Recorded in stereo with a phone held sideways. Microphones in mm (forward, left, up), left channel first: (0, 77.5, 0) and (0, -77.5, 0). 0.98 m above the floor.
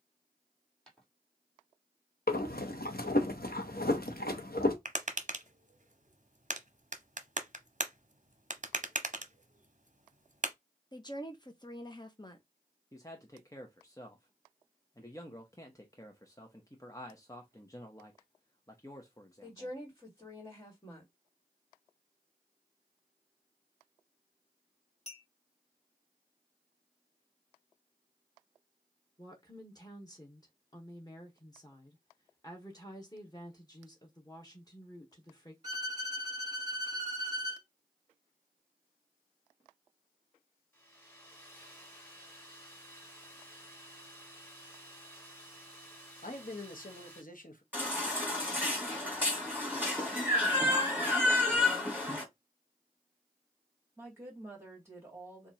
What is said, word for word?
They journeyed for three and a half months. She's had to take care of herself. And a young girl can't take care of herself and keep her eyes soft and gentle like, like yours, for example. They journeyed for three and a half months. Whatcom and Townsend, on the American side, advertised the advantages of the Washington route to the freight. I have been in a similar position for... My good mother did all that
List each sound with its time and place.
0.9 s footsteps: 5° left (ahead or behind), 2 m
2.3 s breathing: 80° left, 0.9 m
4.8 s tapping: 55° right (ahead or behind), 0.7 m
10.9 s a woman speaking: 30° left (ahead or behind), 0.8 m
12.9 s a man speaking: 20° left (ahead or behind), 0.8 m
19.4 s a woman speaking: 20° left (ahead or behind), 1.8 m
25.1 s a clink: 45° left (ahead or behind), 1.9 m
29.2 s a woman speaking: 25° left (ahead or behind), 1.1 m
35.6 s a violin: 25° right (ahead or behind), 3.5 m
40.7 s a hair dryer: 15° left (ahead or behind), 2.5 m
46.2 s a man speaking: 65° left (ahead or behind), 1.1 m
47.7 s a baby crying: 10° right (ahead or behind), 3.5 m
54.0 s a woman speaking: 15° right (ahead or behind), 2.5 m